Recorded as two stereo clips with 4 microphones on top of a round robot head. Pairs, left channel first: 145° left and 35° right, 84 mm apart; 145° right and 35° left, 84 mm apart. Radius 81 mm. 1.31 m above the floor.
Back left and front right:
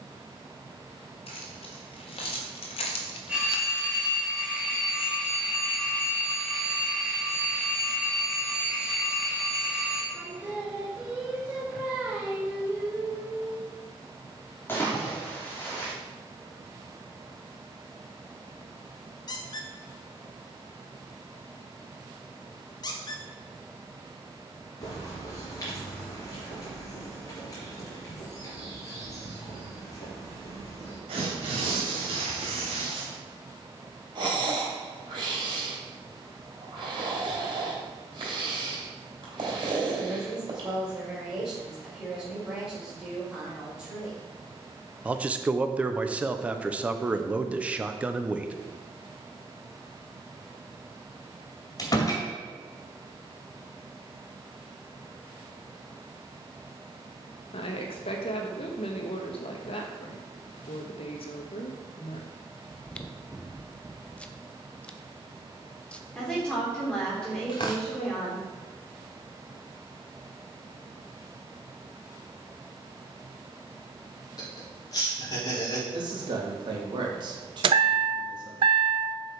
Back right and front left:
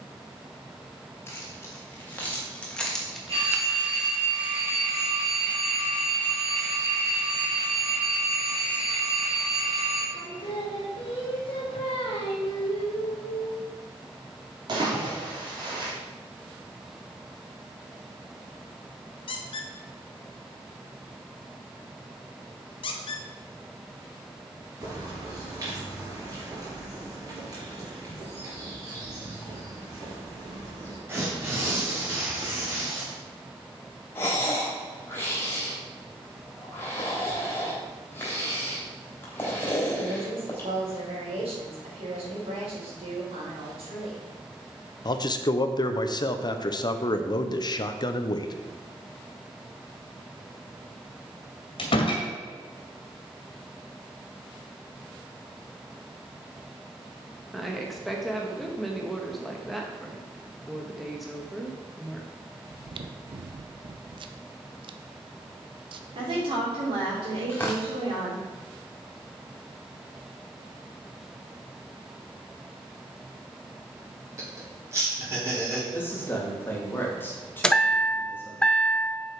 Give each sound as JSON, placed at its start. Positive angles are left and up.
{"t": 1.3, "sound": "keys jangling", "azimuth_deg": 155, "distance_m": 2.0}
{"t": 3.3, "sound": "a phone ringing", "azimuth_deg": 40, "distance_m": 3.0}
{"t": 10.1, "sound": "singing", "azimuth_deg": -115, "distance_m": 2.0}
{"t": 14.7, "sound": "a splash", "azimuth_deg": 75, "distance_m": 3.0}
{"t": 19.3, "sound": "a squeak", "azimuth_deg": -175, "distance_m": 0.7}
{"t": 24.8, "sound": "a bird", "azimuth_deg": 90, "distance_m": 3.5}
{"t": 31.1, "sound": "tearing paper", "azimuth_deg": -25, "distance_m": 2.5}
{"t": 34.1, "sound": "breathing", "azimuth_deg": -75, "distance_m": 3.0}
{"t": 40.0, "sound": "a woman speaking", "azimuth_deg": 45, "distance_m": 4.5}
{"t": 45.0, "sound": "a man speaking", "azimuth_deg": -110, "distance_m": 0.8}
{"t": 51.8, "sound": "a door slam", "azimuth_deg": -170, "distance_m": 1.9}
{"t": 57.5, "sound": "a woman speaking", "azimuth_deg": 130, "distance_m": 1.3}
{"t": 62.7, "sound": "chewing", "azimuth_deg": 65, "distance_m": 0.6}
{"t": 66.2, "sound": "a woman speaking", "azimuth_deg": 60, "distance_m": 5.0}
{"t": 67.5, "sound": "tearing paper", "azimuth_deg": 160, "distance_m": 0.9}
{"t": 74.4, "sound": "laughter", "azimuth_deg": 95, "distance_m": 3.5}
{"t": 75.9, "sound": "a man speaking", "azimuth_deg": -75, "distance_m": 2.0}
{"t": 77.6, "sound": "a chime", "azimuth_deg": -60, "distance_m": 0.8}